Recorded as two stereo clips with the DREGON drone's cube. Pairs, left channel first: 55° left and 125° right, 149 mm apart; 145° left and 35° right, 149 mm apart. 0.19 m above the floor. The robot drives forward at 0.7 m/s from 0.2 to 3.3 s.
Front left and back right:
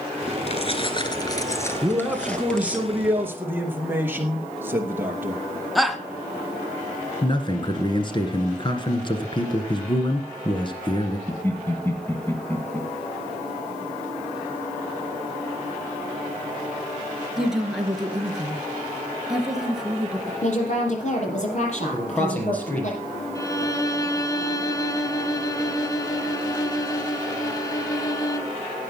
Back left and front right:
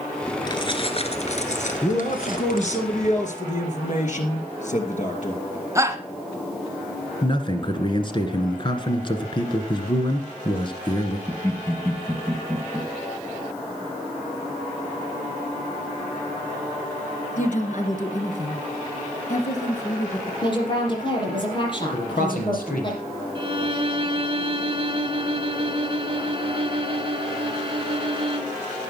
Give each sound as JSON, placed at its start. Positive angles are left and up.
{"t": 0.5, "sound": "keys jangling", "azimuth_deg": 90, "distance_m": 1.4}
{"t": 1.8, "sound": "a man speaking", "azimuth_deg": 150, "distance_m": 1.9}
{"t": 5.8, "sound": "a shout", "azimuth_deg": -35, "distance_m": 1.2}
{"t": 7.2, "sound": "a man speaking", "azimuth_deg": 100, "distance_m": 1.9}
{"t": 11.3, "sound": "laughter", "azimuth_deg": 95, "distance_m": 1.7}
{"t": 17.4, "sound": "a woman speaking", "azimuth_deg": 150, "distance_m": 2.5}
{"t": 20.4, "sound": "a woman speaking", "azimuth_deg": 90, "distance_m": 5.0}
{"t": 21.9, "sound": "a man speaking", "azimuth_deg": 135, "distance_m": 4.0}
{"t": 23.4, "sound": "a violin", "azimuth_deg": 0, "distance_m": 0.7}